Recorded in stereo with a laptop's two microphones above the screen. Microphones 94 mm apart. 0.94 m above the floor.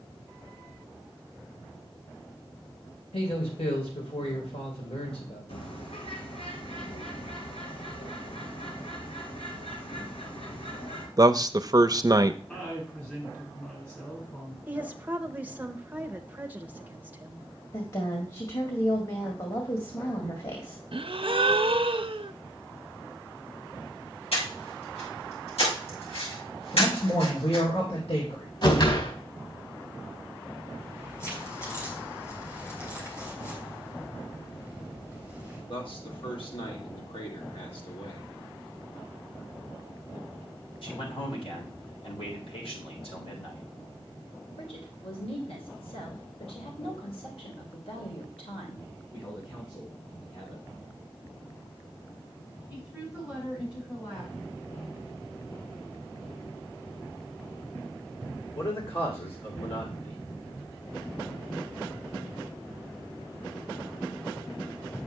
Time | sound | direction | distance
3.1 | a man speaking | 80° left | 3 m
5.5 | a bird | 70° left (ahead or behind) | 2.5 m
11.2 | a man speaking | 40° right (ahead or behind) | 0.7 m
12.5 | a woman speaking | 20° left (ahead or behind) | 5.5 m
14.7 | a woman speaking | 20° right (ahead or behind) | 0.8 m
17.7 | a woman speaking | 45° left (ahead or behind) | 1.9 m
20.9 | a gasp | 65° right (ahead or behind) | 0.5 m
24.3 | breathing | 85° left | 5.5 m
26.7 | a man speaking | 80° left | 3 m
28.6 | a whoosh | 55° left (ahead or behind) | 2.5 m
30.8 | keys jangling | 25° left (ahead or behind) | 2.5 m
35.7 | a man speaking | 60° left (ahead or behind) | 2.5 m
40.8 | a man speaking | 70° left (ahead or behind) | 3 m
44.6 | a woman speaking | 75° left (ahead or behind) | 3 m
49.1 | a man speaking | 60° left (ahead or behind) | 6.5 m
52.7 | a woman speaking | 45° left (ahead or behind) | 6.5 m
58.5 | a man speaking | 65° left (ahead or behind) | 2.5 m